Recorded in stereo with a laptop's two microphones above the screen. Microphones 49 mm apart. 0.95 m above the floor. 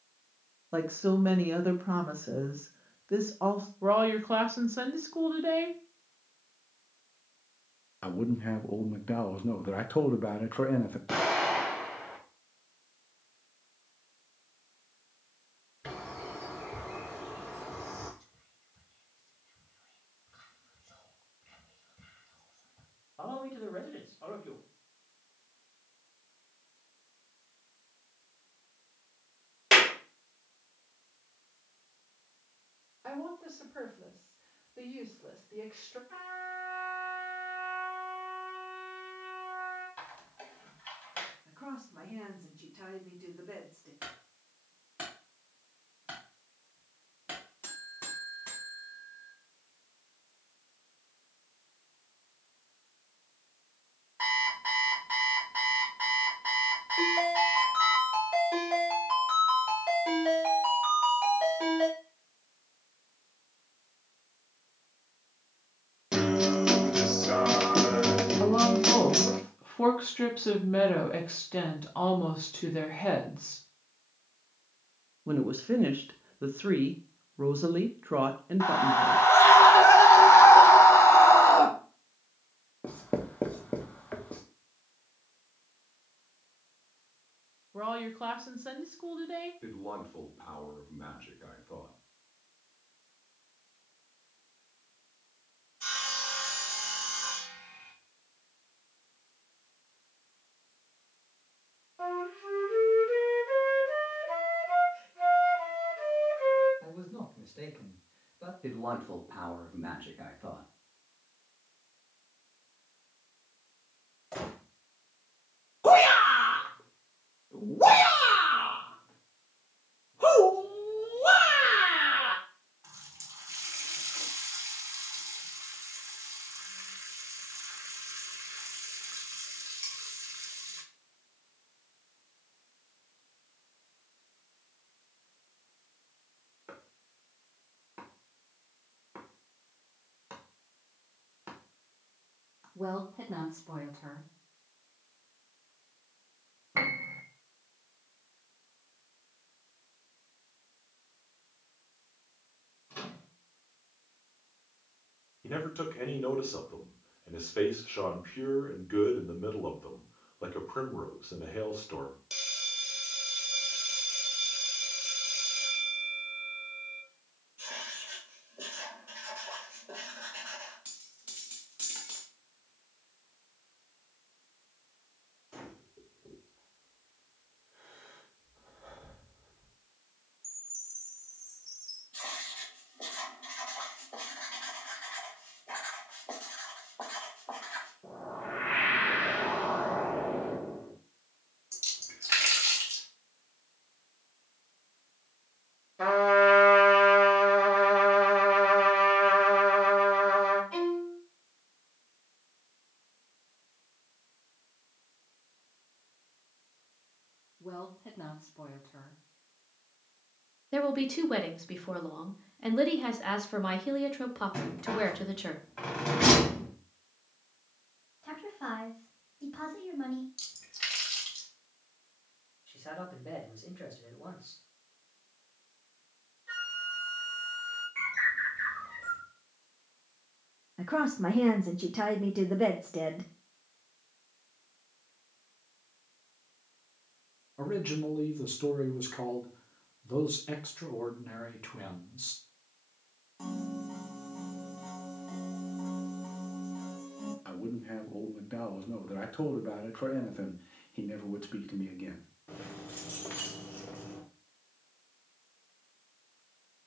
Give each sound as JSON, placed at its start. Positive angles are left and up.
{"t": 0.7, "sound": "a woman speaking", "side_deg": -45, "distance_m": 0.7}
{"t": 3.8, "sound": "a woman speaking", "side_deg": -55, "distance_m": 0.7}
{"t": 8.0, "sound": "a man speaking", "side_deg": 35, "distance_m": 0.5}
{"t": 11.1, "sound": "an explosion", "side_deg": 5, "distance_m": 2.5}
{"t": 15.8, "sound": "a bird", "side_deg": 20, "distance_m": 3.5}
{"t": 18.2, "sound": "whispering", "side_deg": 5, "distance_m": 2.0}
{"t": 23.2, "sound": "a man speaking", "side_deg": 40, "distance_m": 2.5}
{"t": 29.7, "sound": "a clap", "side_deg": 5, "distance_m": 2.0}
{"t": 33.0, "sound": "a woman speaking", "side_deg": -20, "distance_m": 2.5}
{"t": 36.1, "sound": "a trumpet", "side_deg": -55, "distance_m": 2.5}
{"t": 40.0, "sound": "a squeak", "side_deg": 30, "distance_m": 1.8}
{"t": 41.5, "sound": "a woman speaking", "side_deg": -25, "distance_m": 2.0}
{"t": 44.0, "sound": "a clunk", "side_deg": -30, "distance_m": 2.0}
{"t": 47.6, "sound": "a buzzer", "side_deg": 45, "distance_m": 2.5}
{"t": 54.2, "sound": "an alarm clock", "side_deg": -40, "distance_m": 1.6}
{"t": 57.0, "sound": "a ringtone", "side_deg": -30, "distance_m": 1.6}
{"t": 66.1, "sound": "a guitar", "side_deg": -15, "distance_m": 0.6}
{"t": 68.4, "sound": "a woman speaking", "side_deg": 30, "distance_m": 0.7}
{"t": 75.3, "sound": "a woman speaking", "side_deg": -45, "distance_m": 0.5}
{"t": 78.6, "sound": "a scream", "side_deg": 65, "distance_m": 1.0}
{"t": 82.8, "sound": "writing", "side_deg": 30, "distance_m": 0.6}
{"t": 87.7, "sound": "a woman speaking", "side_deg": -25, "distance_m": 0.7}
{"t": 89.6, "sound": "a man speaking", "side_deg": 25, "distance_m": 3.0}
{"t": 95.8, "sound": "sawing", "side_deg": 20, "distance_m": 3.5}
{"t": 102.0, "sound": "a flute", "side_deg": -10, "distance_m": 1.5}
{"t": 106.8, "sound": "a man speaking", "side_deg": 10, "distance_m": 4.0}
{"t": 108.6, "sound": "a man speaking", "side_deg": -35, "distance_m": 1.1}
{"t": 114.3, "sound": "a gunshot", "side_deg": 15, "distance_m": 2.5}
{"t": 115.8, "sound": "a shout", "side_deg": 45, "distance_m": 0.8}
{"t": 122.8, "sound": "a running tap", "side_deg": -85, "distance_m": 0.7}
{"t": 129.8, "sound": "dishes clattering", "side_deg": -55, "distance_m": 1.0}
{"t": 136.7, "sound": "chopping", "side_deg": -45, "distance_m": 1.3}
{"t": 142.8, "sound": "a woman speaking", "side_deg": -50, "distance_m": 0.9}
{"t": 146.8, "sound": "a piano", "side_deg": -75, "distance_m": 0.6}
{"t": 152.9, "sound": "a microwave", "side_deg": 45, "distance_m": 3.0}
{"t": 155.4, "sound": "a man speaking", "side_deg": 40, "distance_m": 1.8}
{"t": 162.3, "sound": "a bell", "side_deg": -5, "distance_m": 1.9}
{"t": 167.6, "sound": "writing", "side_deg": -45, "distance_m": 1.6}
{"t": 170.8, "sound": "a dropped coin", "side_deg": -35, "distance_m": 1.8}
{"t": 175.5, "sound": "breathing", "side_deg": -20, "distance_m": 2.0}
{"t": 180.4, "sound": "a chime", "side_deg": 5, "distance_m": 1.9}
{"t": 182.1, "sound": "writing", "side_deg": 25, "distance_m": 1.7}
{"t": 188.0, "sound": "a whoosh", "side_deg": 45, "distance_m": 2.5}
{"t": 191.7, "sound": "a splash", "side_deg": -70, "distance_m": 1.2}
{"t": 196.0, "sound": "a trumpet", "side_deg": 0, "distance_m": 2.0}
{"t": 200.7, "sound": "a violin", "side_deg": 20, "distance_m": 0.7}
{"t": 207.6, "sound": "a woman speaking", "side_deg": 50, "distance_m": 0.7}
{"t": 210.7, "sound": "a woman speaking", "side_deg": 5, "distance_m": 1.3}
{"t": 214.5, "sound": "a rattle", "side_deg": 15, "distance_m": 2.5}
{"t": 218.2, "sound": "a woman speaking", "side_deg": 15, "distance_m": 1.4}
{"t": 220.4, "sound": "a splash", "side_deg": 15, "distance_m": 1.8}
{"t": 222.7, "sound": "a man speaking", "side_deg": 40, "distance_m": 2.0}
{"t": 226.5, "sound": "a flute", "side_deg": -35, "distance_m": 2.0}
{"t": 227.9, "sound": "a bird", "side_deg": 30, "distance_m": 3.0}
{"t": 230.8, "sound": "a woman speaking", "side_deg": -15, "distance_m": 0.6}
{"t": 237.6, "sound": "a man speaking", "side_deg": 35, "distance_m": 1.0}
{"t": 243.4, "sound": "a piano", "side_deg": -5, "distance_m": 1.2}
{"t": 247.4, "sound": "a man speaking", "side_deg": 25, "distance_m": 1.4}
{"t": 252.5, "sound": "keys jangling", "side_deg": 40, "distance_m": 1.7}